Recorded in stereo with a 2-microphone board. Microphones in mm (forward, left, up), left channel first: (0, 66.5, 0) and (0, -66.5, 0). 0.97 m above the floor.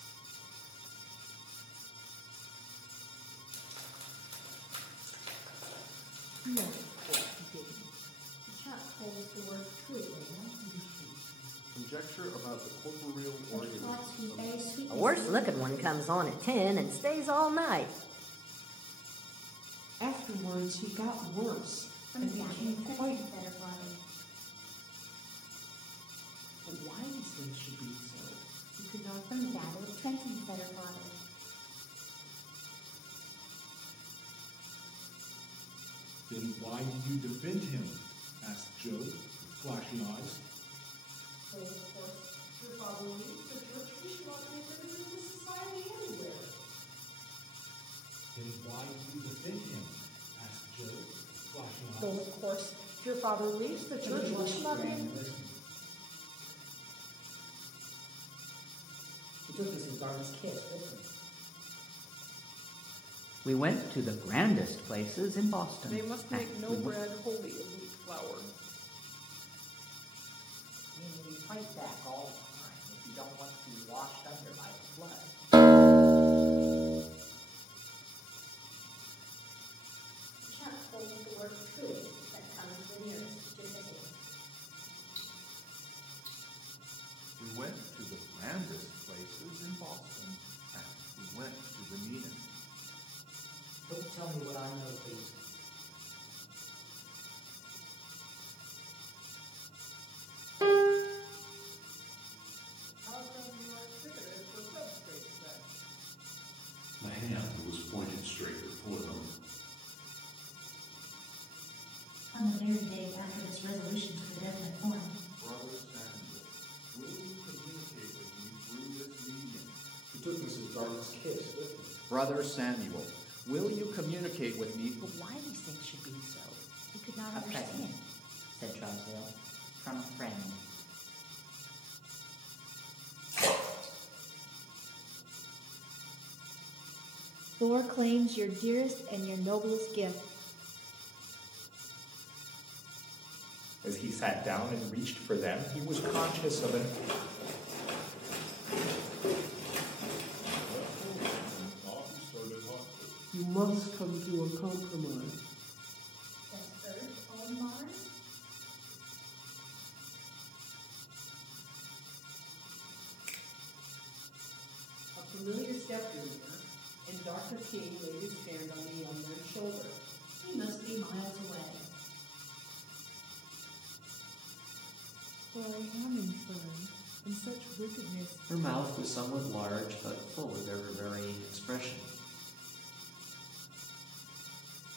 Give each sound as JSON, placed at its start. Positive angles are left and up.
{"t": 3.5, "sound": "frying", "side_deg": -50, "distance_m": 2.5}
{"t": 6.5, "sound": "a woman speaking", "side_deg": -65, "distance_m": 0.7}
{"t": 8.5, "sound": "a woman speaking", "side_deg": 30, "distance_m": 2.5}
{"t": 10.1, "sound": "a man speaking", "side_deg": -25, "distance_m": 4.5}
{"t": 11.8, "sound": "a man speaking", "side_deg": 35, "distance_m": 0.9}
{"t": 13.5, "sound": "a woman speaking", "side_deg": 80, "distance_m": 1.5}
{"t": 14.9, "sound": "a woman speaking", "side_deg": -15, "distance_m": 0.5}
{"t": 20.0, "sound": "a woman speaking", "side_deg": -30, "distance_m": 1.3}
{"t": 22.1, "sound": "a woman speaking", "side_deg": 25, "distance_m": 2.0}
{"t": 26.6, "sound": "a man speaking", "side_deg": 15, "distance_m": 1.5}
{"t": 29.3, "sound": "a woman speaking", "side_deg": 35, "distance_m": 1.4}
{"t": 36.3, "sound": "a man speaking", "side_deg": -5, "distance_m": 1.2}
{"t": 41.5, "sound": "a woman speaking", "side_deg": 40, "distance_m": 4.5}
{"t": 48.4, "sound": "a man speaking", "side_deg": 50, "distance_m": 3.5}
{"t": 52.0, "sound": "a woman speaking", "side_deg": -35, "distance_m": 1.1}
{"t": 54.0, "sound": "a man speaking", "side_deg": -65, "distance_m": 1.6}
{"t": 59.5, "sound": "a man speaking", "side_deg": -45, "distance_m": 1.6}
{"t": 63.5, "sound": "a man speaking", "side_deg": 10, "distance_m": 0.5}
{"t": 65.9, "sound": "a woman speaking", "side_deg": 0, "distance_m": 0.9}
{"t": 70.9, "sound": "a man speaking", "side_deg": 15, "distance_m": 1.5}
{"t": 75.5, "sound": "a guitar", "side_deg": -30, "distance_m": 0.6}
{"t": 80.4, "sound": "a woman speaking", "side_deg": 25, "distance_m": 4.0}
{"t": 85.2, "sound": "ticking", "side_deg": 70, "distance_m": 1.5}
{"t": 87.4, "sound": "a man speaking", "side_deg": -25, "distance_m": 1.0}
{"t": 93.9, "sound": "a woman speaking", "side_deg": 25, "distance_m": 4.0}
{"t": 100.6, "sound": "a piano", "side_deg": -30, "distance_m": 1.4}
{"t": 103.0, "sound": "a woman speaking", "side_deg": -10, "distance_m": 3.0}
{"t": 107.0, "sound": "a man speaking", "side_deg": 60, "distance_m": 2.0}
{"t": 112.3, "sound": "a woman speaking", "side_deg": 55, "distance_m": 3.5}
{"t": 115.4, "sound": "a man speaking", "side_deg": 5, "distance_m": 3.5}
{"t": 120.1, "sound": "a man speaking", "side_deg": -50, "distance_m": 1.7}
{"t": 122.1, "sound": "a man speaking", "side_deg": 0, "distance_m": 0.9}
{"t": 125.0, "sound": "a man speaking", "side_deg": 10, "distance_m": 0.7}
{"t": 127.3, "sound": "a man speaking", "side_deg": 5, "distance_m": 0.9}
{"t": 133.3, "sound": "a splash", "side_deg": 20, "distance_m": 2.5}
{"t": 137.6, "sound": "a woman speaking", "side_deg": -50, "distance_m": 0.5}
{"t": 143.8, "sound": "a man speaking", "side_deg": 0, "distance_m": 1.3}
{"t": 145.9, "sound": "a rattle", "side_deg": 65, "distance_m": 2.5}
{"t": 150.7, "sound": "a man speaking", "side_deg": 70, "distance_m": 1.2}
{"t": 153.3, "sound": "a woman speaking", "side_deg": -5, "distance_m": 0.9}
{"t": 156.5, "sound": "a woman speaking", "side_deg": -25, "distance_m": 4.0}
{"t": 163.3, "sound": "a finger snap", "side_deg": -65, "distance_m": 0.8}
{"t": 165.2, "sound": "a woman speaking", "side_deg": -65, "distance_m": 1.2}
{"t": 170.4, "sound": "a woman speaking", "side_deg": 15, "distance_m": 3.5}
{"t": 175.5, "sound": "a woman speaking", "side_deg": -65, "distance_m": 0.7}
{"t": 178.5, "sound": "a man speaking", "side_deg": -5, "distance_m": 1.2}